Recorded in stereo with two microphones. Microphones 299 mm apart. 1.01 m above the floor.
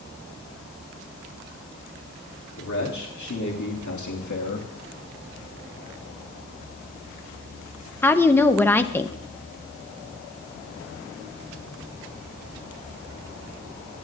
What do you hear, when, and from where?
2.6 s a man speaking: 65° left (ahead or behind), 3 m; by 4.7 s 75° left (ahead or behind), 1.5 m
8.0 s a woman speaking: 5° left (ahead or behind), 0.7 m